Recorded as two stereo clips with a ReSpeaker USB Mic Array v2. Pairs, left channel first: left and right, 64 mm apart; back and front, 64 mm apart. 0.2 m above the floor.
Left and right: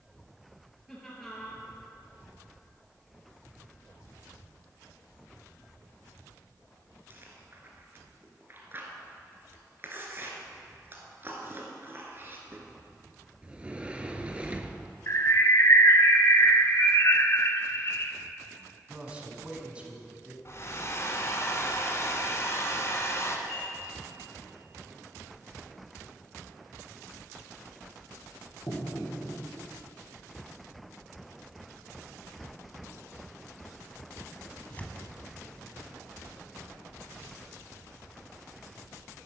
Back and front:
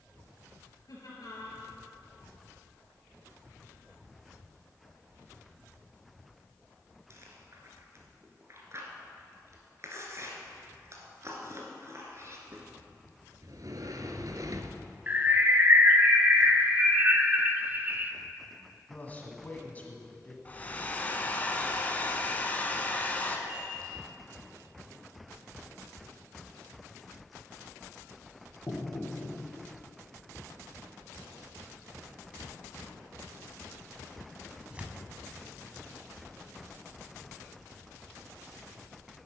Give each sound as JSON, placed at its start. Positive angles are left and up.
{"t": 0.9, "sound": "laughter", "azimuth_deg": 170, "distance_m": 3.5}
{"t": 7.1, "sound": "chewing", "azimuth_deg": -40, "distance_m": 1.5}
{"t": 13.4, "sound": "a sliding door", "azimuth_deg": -20, "distance_m": 0.7}
{"t": 15.1, "sound": "a bird", "azimuth_deg": 55, "distance_m": 0.8}
{"t": 18.9, "sound": "a man speaking", "azimuth_deg": -145, "distance_m": 1.6}
{"t": 20.4, "sound": "a hair dryer", "azimuth_deg": 120, "distance_m": 1.0}
{"t": 23.5, "sound": "a chime", "azimuth_deg": -35, "distance_m": 4.5}
{"t": 28.7, "sound": "knocking", "azimuth_deg": 125, "distance_m": 3.0}
{"t": 34.7, "sound": "tearing paper", "azimuth_deg": 50, "distance_m": 0.9}